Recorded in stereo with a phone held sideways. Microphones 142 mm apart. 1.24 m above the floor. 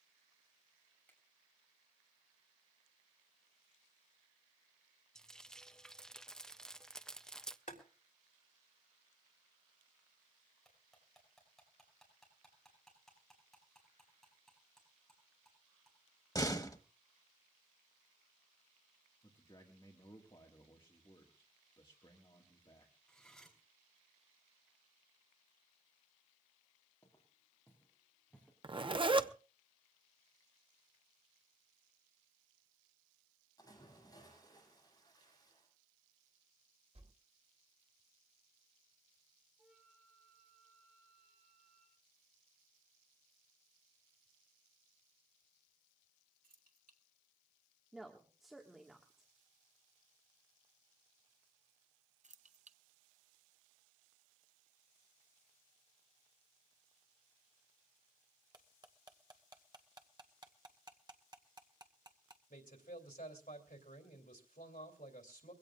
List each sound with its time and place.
1.1 s a finger snap: 10° left (ahead or behind), 7 m
5.2 s frying: 5° left (ahead or behind), 0.5 m
7.7 s boiling: 65° left (ahead or behind), 3.5 m
10.7 s cutlery clinking: centre (ahead or behind), 6.5 m
16.4 s a door slam: 25° left (ahead or behind), 1.0 m
19.2 s a man speaking: 35° left (ahead or behind), 1.8 m
23.1 s cutlery clinking: 5° left (ahead or behind), 3.5 m
27.0 s footsteps: 25° left (ahead or behind), 5 m; by 28.5 s 5° left (ahead or behind), 6 m
28.6 s a zipper: 35° right (ahead or behind), 0.7 m
33.6 s a splash: 25° left (ahead or behind), 7 m
37.0 s a whoosh: 50° right (ahead or behind), 1.6 m
39.6 s a flute: 5° right (ahead or behind), 5 m
46.4 s keys jangling: 80° right, 2.5 m
47.9 s a woman speaking: centre (ahead or behind), 1.7 m
52.2 s keys jangling: 60° right (ahead or behind), 0.7 m
58.5 s cutlery clinking: 30° right (ahead or behind), 1.3 m
62.5 s a man speaking: 80° left, 3 m